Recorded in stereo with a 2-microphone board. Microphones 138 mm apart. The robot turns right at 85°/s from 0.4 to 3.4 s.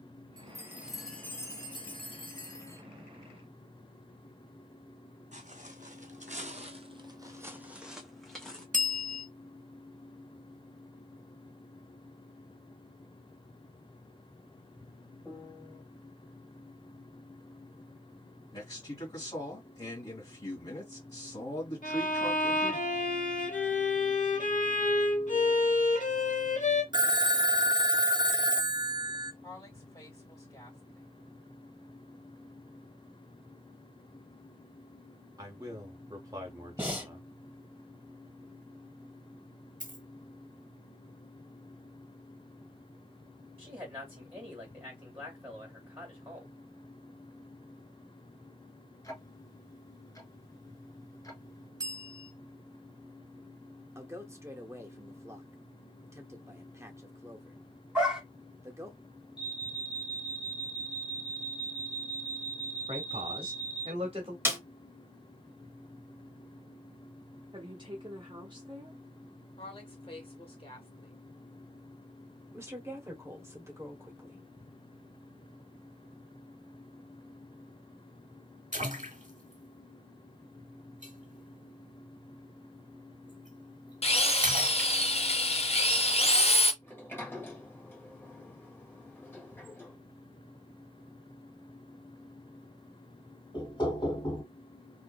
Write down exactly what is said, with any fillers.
Next, he took a saw and in a few minutes sawed the tree trunk into... Harling's face was ghastly. I will, replied Morgiana. She had not seen any like the acting blackfellow at her cottage home. A goat strayed away from the flock, tempted by a patch of clover. The goat... Frank paused and looked at the... Have you taken a house there? Harling's face was ghastly. Mister Gathercole, said the girl quickly.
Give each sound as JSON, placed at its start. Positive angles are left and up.
{"t": 0.4, "sound": "a chime", "azimuth_deg": -50, "distance_m": 0.7}
{"t": 5.3, "sound": "footsteps", "side_deg": -55, "distance_m": 1.1}
{"t": 8.7, "sound": "a bell", "side_deg": -70, "distance_m": 0.6}
{"t": 15.2, "sound": "a piano", "side_deg": 15, "distance_m": 1.6}
{"t": 18.5, "sound": "a man speaking", "side_deg": 35, "distance_m": 2.0}
{"t": 21.8, "sound": "a violin", "side_deg": 65, "distance_m": 1.0}
{"t": 26.9, "sound": "a phone ringing", "side_deg": -30, "distance_m": 0.6}
{"t": 29.4, "sound": "a woman speaking", "side_deg": 25, "distance_m": 2.5}
{"t": 35.4, "sound": "a man speaking", "side_deg": -25, "distance_m": 0.8}
{"t": 36.8, "sound": "breathing", "side_deg": -15, "distance_m": 2.0}
{"t": 39.8, "sound": "a dropped coin", "side_deg": -60, "distance_m": 0.9}
{"t": 43.6, "sound": "a man speaking", "side_deg": -15, "distance_m": 2.0}
{"t": 49.0, "sound": "ticking", "side_deg": 25, "distance_m": 1.1}
{"t": 51.8, "sound": "a bell", "side_deg": -25, "distance_m": 0.7}
{"t": 54.0, "sound": "a man speaking", "side_deg": -20, "distance_m": 0.7}
{"t": 58.0, "sound": "a dog barking", "side_deg": -5, "distance_m": 1.7}
{"t": 59.4, "sound": "an alarm", "side_deg": -5, "distance_m": 1.7}
{"t": 62.9, "sound": "a man speaking", "side_deg": -40, "distance_m": 1.2}
{"t": 64.5, "sound": "a snare drum", "side_deg": -15, "distance_m": 1.0}
{"t": 67.5, "sound": "a woman speaking", "side_deg": -35, "distance_m": 0.9}
{"t": 69.6, "sound": "a woman speaking", "side_deg": 40, "distance_m": 1.5}
{"t": 72.5, "sound": "a woman speaking", "side_deg": -20, "distance_m": 1.2}
{"t": 78.7, "sound": "a splash", "side_deg": -60, "distance_m": 0.9}
{"t": 84.0, "sound": "a drill", "side_deg": 45, "distance_m": 0.5}
{"t": 86.8, "sound": "a sliding door", "side_deg": 15, "distance_m": 1.4}
{"t": 93.5, "sound": "knocking", "side_deg": 35, "distance_m": 2.0}